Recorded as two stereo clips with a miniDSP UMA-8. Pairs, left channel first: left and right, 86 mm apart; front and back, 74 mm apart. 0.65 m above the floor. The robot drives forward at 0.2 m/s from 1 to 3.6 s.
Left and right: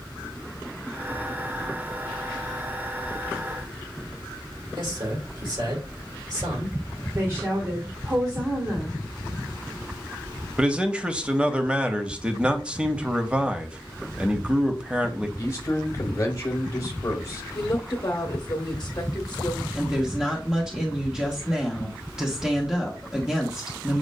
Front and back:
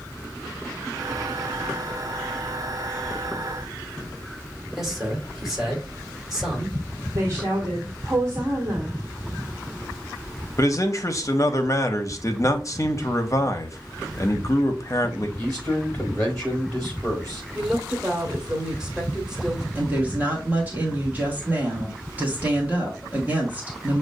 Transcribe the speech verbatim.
Yes, sir, he said. Some. They shouted, Hosanna. But his interest in other matters did not seem to revive, and he grew apparently. Eastern Convention dispersed. He looked about as though he expected still. And there's not much in you just now to stand up against pneumonia.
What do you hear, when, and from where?
4.8 s a man speaking: 95° right, 1.9 m
7.2 s a woman speaking: 130° right, 1.4 m
10.6 s a man speaking: 15° right, 0.6 m
15.4 s a man speaking: 75° left, 1.0 m
17.6 s a woman speaking: 105° left, 0.9 m
19.8 s a woman speaking: 160° right, 1.1 m